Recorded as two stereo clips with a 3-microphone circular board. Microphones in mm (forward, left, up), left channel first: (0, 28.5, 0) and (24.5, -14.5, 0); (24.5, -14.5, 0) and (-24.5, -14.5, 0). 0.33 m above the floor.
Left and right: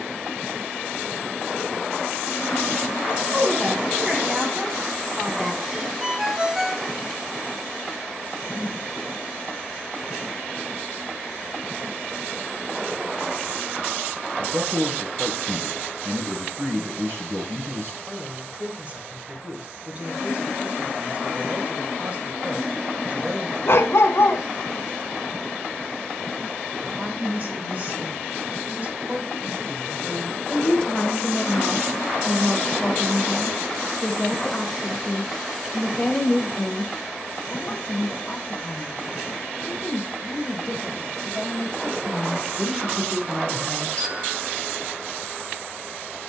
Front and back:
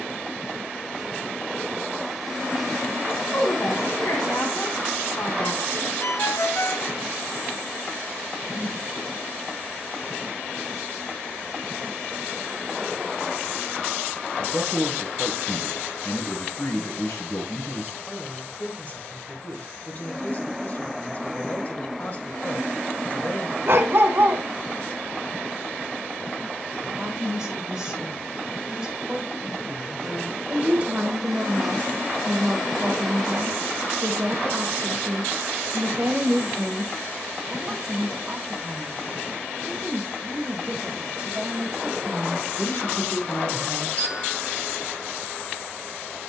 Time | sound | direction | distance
3.1 | a woman speaking | 10° left | 2.5 m
6.0 | a ringtone | 10° left | 1.0 m
8.5 | a whoosh | 95° right | 3.5 m
14.4 | a man speaking | 30° right | 3 m
18.1 | a man speaking | 25° right | 1.5 m
23.7 | a dog barking | 145° left | 0.9 m
26.8 | a woman speaking | 105° right | 3 m
30.5 | a woman speaking | 175° right | 1.4 m
37.5 | a woman speaking | 175° left | 1.5 m
42.6 | a man speaking | 5° left | 3 m
44.0 | a bell | 55° right | 3 m